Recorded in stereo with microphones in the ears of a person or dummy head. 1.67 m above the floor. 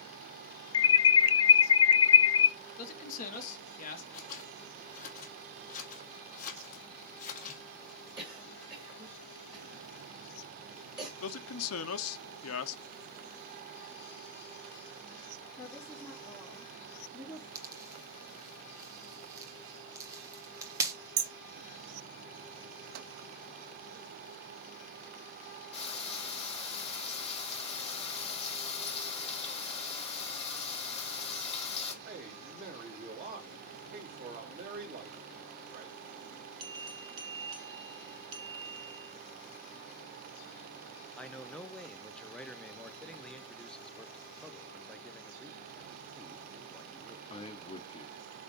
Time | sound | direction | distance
0.7 | an alarm | 25° left (ahead or behind) | 0.6 m
2.8 | a man speaking | 45° left (ahead or behind) | 2.5 m
4.1 | scissors | 45° left (ahead or behind) | 1.9 m
8.2 | a cough | 20° right (ahead or behind) | 2 m
11.2 | a man speaking | 85° left | 1.0 m
15.6 | a woman speaking | 15° left (ahead or behind) | 3 m
17.6 | a pop | 20° right (ahead or behind) | 1.2 m
21.2 | hammering | 60° right (ahead or behind) | 1.1 m
22.9 | a microwave | 60° right (ahead or behind) | 0.6 m
25.7 | frying | 30° left (ahead or behind) | 4 m
32.0 | a man speaking | 45° right (ahead or behind) | 3 m
36.6 | a bell | 25° right (ahead or behind) | 1.9 m
41.2 | a man speaking | 5° left (ahead or behind) | 0.7 m
47.3 | a man speaking | 30° left (ahead or behind) | 0.8 m